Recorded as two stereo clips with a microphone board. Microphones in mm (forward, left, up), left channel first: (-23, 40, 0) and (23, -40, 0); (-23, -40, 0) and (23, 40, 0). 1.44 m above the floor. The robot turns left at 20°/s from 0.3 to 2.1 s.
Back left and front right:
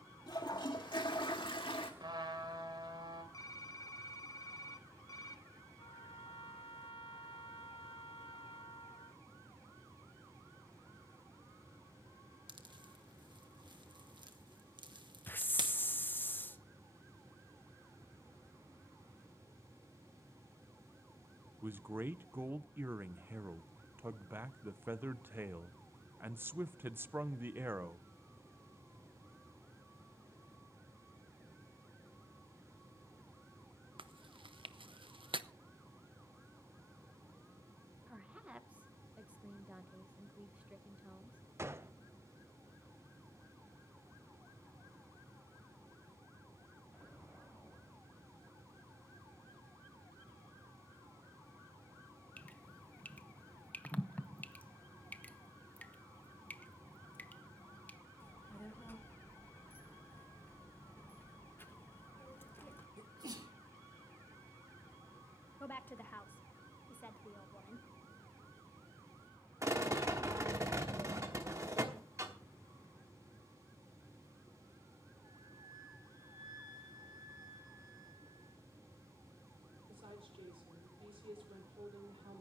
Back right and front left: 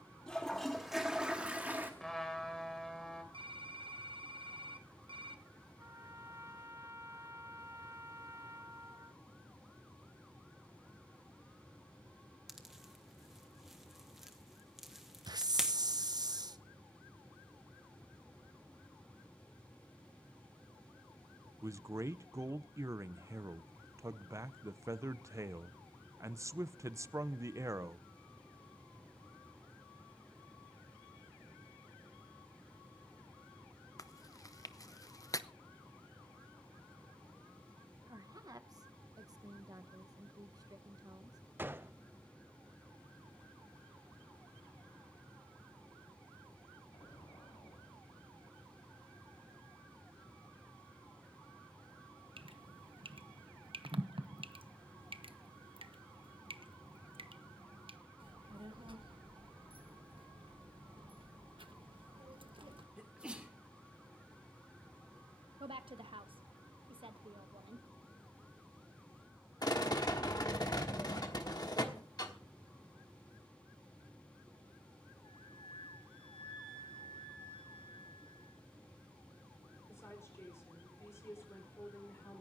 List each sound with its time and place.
0.3 s a toilet flushing: 160° left, 2.0 m; by 1.9 s 125° left, 2.0 m
2.0 s a trumpet: 30° right, 2.5 m; by 3.2 s 35° right, 2.5 m
3.3 s typing on a keyboard: 70° left, 0.8 m
5.8 s a trumpet: 115° left, 0.9 m
12.5 s a pop: 25° right, 1.3 m
15.3 s a hiss: 60° left, 0.5 m
21.6 s a man speaking: 5° left, 0.5 m
34.0 s chewing: 70° right, 0.6 m
38.1 s a woman speaking: 15° left, 0.9 m
41.6 s a gunshot: straight ahead, 0.5 m
46.9 s an explosion: 130° right, 6 m
52.4 s dripping: 50° left, 0.6 m
58.2 s a child speaking: 55° left, 1.1 m
63.0 s a sneeze: 15° right, 2.5 m
65.6 s a woman speaking: 55° left, 0.9 m
69.6 s a rattle: 100° right, 1.3 m
75.2 s a flute: 105° right, 9 m
79.9 s a woman speaking: 60° right, 4 m